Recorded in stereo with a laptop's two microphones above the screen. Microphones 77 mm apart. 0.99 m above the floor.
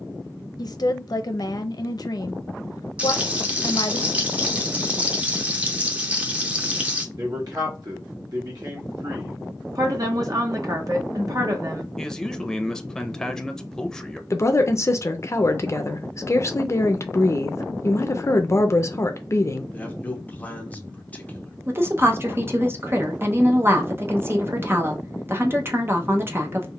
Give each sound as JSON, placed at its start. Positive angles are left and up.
{"t": 0.6, "sound": "a woman speaking", "side_deg": 60, "distance_m": 0.6}
{"t": 3.0, "sound": "frying", "side_deg": -20, "distance_m": 0.6}
{"t": 7.2, "sound": "a man speaking", "side_deg": -60, "distance_m": 1.5}
{"t": 9.8, "sound": "a woman speaking", "side_deg": -50, "distance_m": 0.8}
{"t": 12.0, "sound": "a man speaking", "side_deg": 5, "distance_m": 0.5}
{"t": 14.3, "sound": "a woman speaking", "side_deg": 40, "distance_m": 0.5}
{"t": 19.7, "sound": "a man speaking", "side_deg": 20, "distance_m": 0.6}
{"t": 21.7, "sound": "a woman speaking", "side_deg": -30, "distance_m": 0.6}